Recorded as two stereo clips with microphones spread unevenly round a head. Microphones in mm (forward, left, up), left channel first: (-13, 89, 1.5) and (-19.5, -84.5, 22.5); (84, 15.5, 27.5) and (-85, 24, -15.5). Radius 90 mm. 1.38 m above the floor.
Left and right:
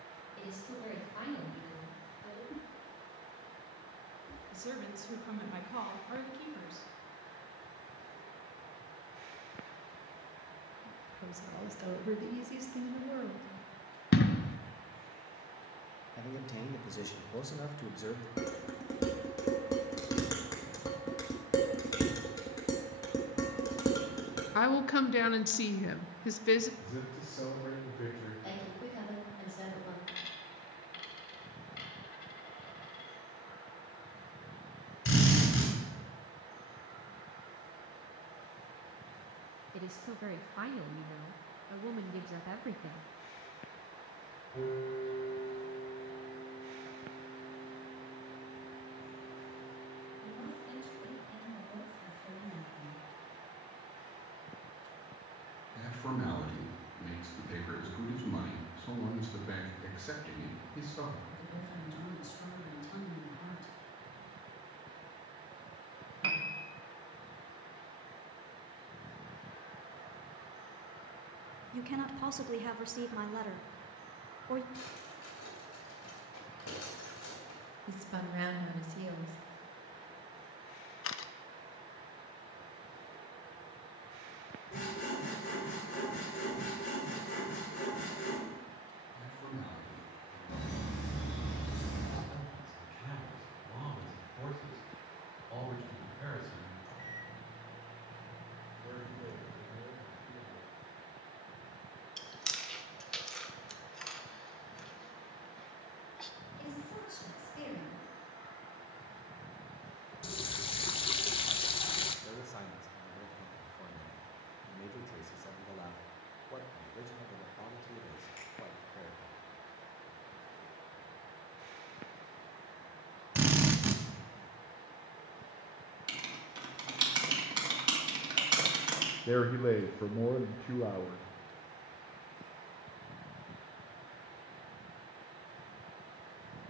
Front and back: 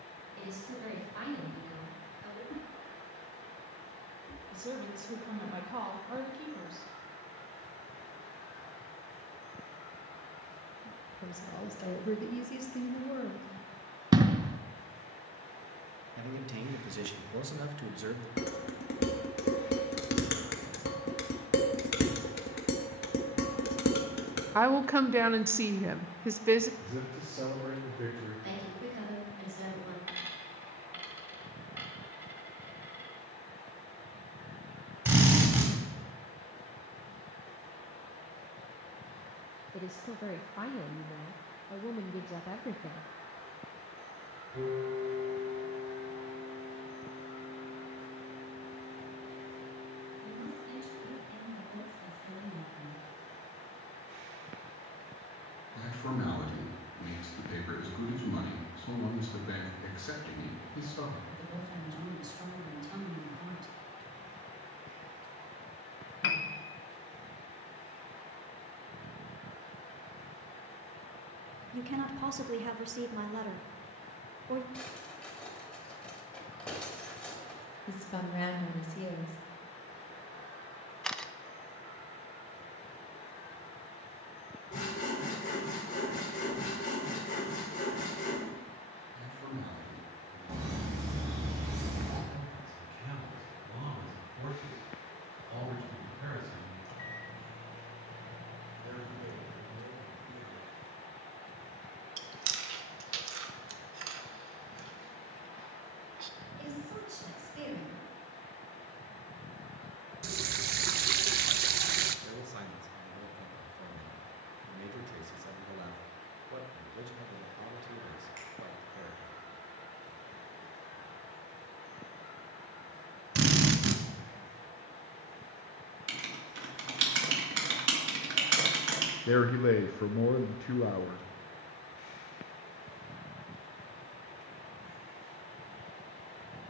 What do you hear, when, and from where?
0.4 s a woman speaking: 150° left, 6.5 m; by 2.4 s 170° left, 6 m
2.5 s a whoosh: straight ahead, 3 m
4.5 s a woman speaking: 115° right, 1.9 m
10.8 s a woman speaking: 55° right, 1.7 m
14.1 s an explosion: 105° left, 0.6 m
16.2 s a man speaking: 160° left, 1.4 m
18.4 s dishes clattering: 15° left, 1.2 m
24.6 s a woman speaking: 105° left, 0.6 m
26.8 s a man speaking: 125° left, 2.5 m
28.4 s a woman speaking: 155° left, 6 m
30.1 s a dropped coin: 90° left, 1.5 m
35.0 s a drill: 100° left, 3.5 m
39.7 s a woman speaking: 75° right, 0.6 m
44.5 s a piano: 155° left, 4.5 m
50.2 s a woman speaking: 175° right, 7.5 m
55.8 s a man speaking: 10° left, 2.5 m
61.3 s a woman speaking: 110° left, 3.5 m
66.2 s a piano: 30° right, 1.1 m
71.7 s a woman speaking: 135° right, 0.8 m
74.7 s a drawer: 75° left, 3 m
77.9 s a woman speaking: 65° right, 2.0 m
81.0 s a camera shutter: 85° left, 0.6 m
84.7 s sawing: 40° left, 2.5 m
89.1 s a man speaking: 150° left, 4.5 m
90.5 s laughter: 120° left, 3.5 m
92.3 s a man speaking: straight behind, 5.5 m
96.8 s a microwave: 10° left, 1.4 m
98.8 s a man speaking: 165° right, 4.5 m
102.2 s chewing: 175° left, 1.0 m
106.6 s a woman speaking: 130° left, 5.5 m
110.2 s a running tap: 145° left, 0.6 m
112.2 s a man speaking: 160° left, 1.5 m
118.4 s a finger snap: 150° left, 4 m
123.3 s a drill: 160° right, 1.0 m
126.1 s writing: 160° right, 2 m
129.3 s a man speaking: 10° left, 0.6 m